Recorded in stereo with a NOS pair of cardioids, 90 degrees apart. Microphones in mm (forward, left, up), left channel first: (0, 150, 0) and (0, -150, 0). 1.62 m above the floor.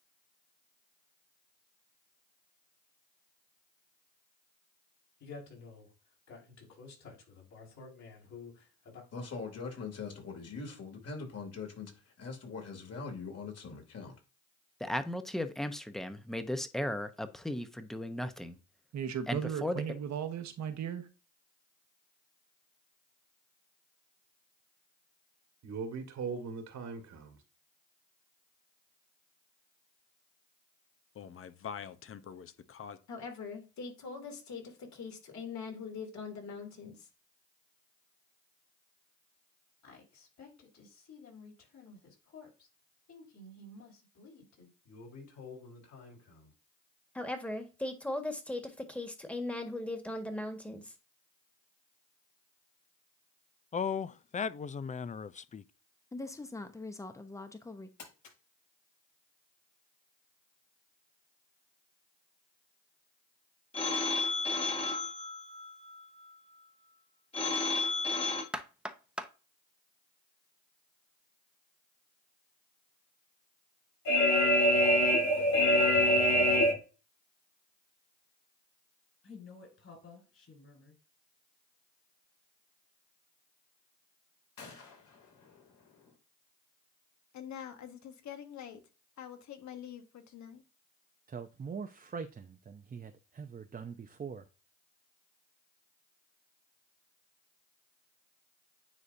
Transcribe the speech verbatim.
He got to know, got into close touch with a Barthorpe man who, about Thus all judgments as to what is useful depend upon judgments as to what has value on its own account. The Admiralty of Amsterdam made this error a plea for doing nothing. Is your brother acquainted the... with all this, my dear? You will be told when the time comes. Oh, my vile temper was the cause. However, they told the state of the case to a man who lived on the mountains. I expected to see them return with his corpse, thinking he must bleed to... You will be told when the time comes. However, they told the state of the case to a man who lived on the mountains. Oh, that was a manner of speaking. This was not the result of logical re... I know it, Papa, she murmured. And now, as it is getting late, I will take my leave for tonight. Felt more frightened than he had ever done before.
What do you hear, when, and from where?
5.2 s a man speaking: 65° left, 5 m
9.1 s a man speaking: 55° left, 3 m
14.8 s a man speaking: straight ahead, 0.9 m
18.9 s a man speaking: 70° right, 1.2 m
25.6 s a man speaking: 70° right, 1.8 m
31.1 s a man speaking: 45° left, 0.9 m
33.1 s a woman speaking: 65° left, 3 m
39.8 s a woman speaking: 60° left, 4.5 m
44.9 s a man speaking: 65° left, 5 m
47.1 s a woman speaking: 5° left, 1.6 m
53.7 s a man speaking: 25° left, 0.5 m
56.1 s a woman speaking: 10° left, 0.8 m
58.0 s crumpling: 70° left, 6 m
63.7 s a phone ringing: 20° left, 2 m
68.5 s knocking: 5° right, 0.8 m
74.0 s an alarm: 60° left, 5 m
79.2 s a woman speaking: 50° left, 5 m
84.6 s a gunshot: 70° left, 2.5 m
87.3 s a woman speaking: 65° left, 1.5 m
91.3 s a man speaking: 30° right, 0.6 m